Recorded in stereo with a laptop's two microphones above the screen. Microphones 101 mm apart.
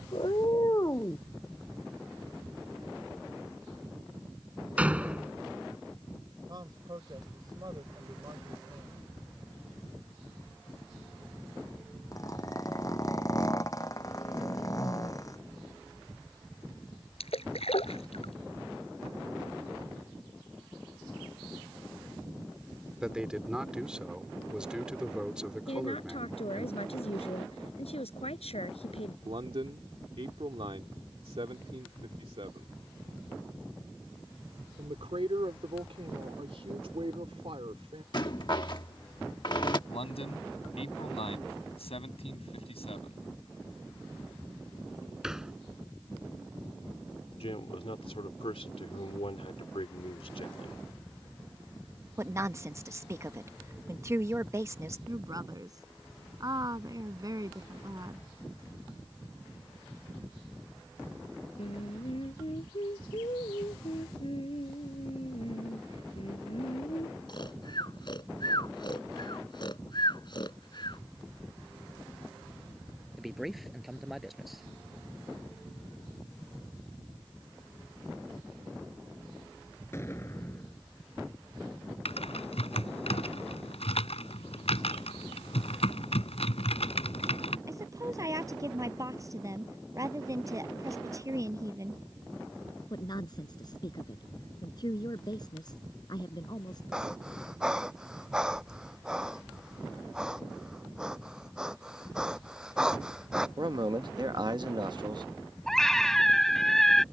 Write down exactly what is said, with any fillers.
Woo. Tom's protest was smothered under Marky's hand. That they did not do so was due to the votes of the he colored men. He did not talk to her as much as usual, and she was quite sure he paid. London, April ninth, seventeen fifty-seven. From the crater of the volcano, a huge wave of fire fell. London, April ninth, seventeen fifty-seven. Jim was not the sort of person to whom one had to break news gently. What nonsense to speak of it, when through your baseness... Your brothers. Ah, they are very different lads. To be brief and come to my business. Give my box to them, rather than to Presbyterian heathen. What nonsense to speak of it, when through your baseness, I have been almost... For a moment, their eyes and nostrils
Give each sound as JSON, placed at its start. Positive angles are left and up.
{"t": 0.1, "sound": "a cat meowing", "side_deg": 60}
{"t": 4.8, "sound": "a door slam", "side_deg": -15}
{"t": 6.5, "sound": "a man speaking", "side_deg": -45}
{"t": 12.1, "sound": "a zipper", "side_deg": 35}
{"t": 17.2, "sound": "a splash", "side_deg": 80}
{"t": 23.0, "sound": "a man speaking", "side_deg": -10}
{"t": 25.7, "sound": "a woman speaking", "side_deg": 85}
{"t": 29.2, "sound": "a man speaking", "side_deg": -70}
{"t": 34.8, "sound": "a woman speaking", "side_deg": -75}
{"t": 38.1, "sound": "a rattle", "side_deg": 50}
{"t": 39.9, "sound": "a man speaking", "side_deg": 75}
{"t": 45.2, "sound": "a thud", "side_deg": -5}
{"t": 47.4, "sound": "a man speaking", "side_deg": 70}
{"t": 52.2, "sound": "a woman speaking", "side_deg": -30}
{"t": 55.1, "sound": "a woman speaking", "side_deg": -35}
{"t": 61.6, "sound": "singing", "side_deg": 65}
{"t": 67.3, "sound": "snoring", "side_deg": 50}
{"t": 73.2, "sound": "a man speaking", "side_deg": 0}
{"t": 79.9, "sound": "an explosion", "side_deg": 25}
{"t": 82.0, "sound": "typing on a keyboard", "side_deg": 80}
{"t": 87.7, "sound": "a woman speaking", "side_deg": -35}
{"t": 92.9, "sound": "a woman speaking", "side_deg": 45}
{"t": 96.9, "sound": "breathing", "side_deg": -5}
{"t": 103.6, "sound": "a man speaking", "side_deg": -45}
{"t": 105.7, "sound": "a scream", "side_deg": 5}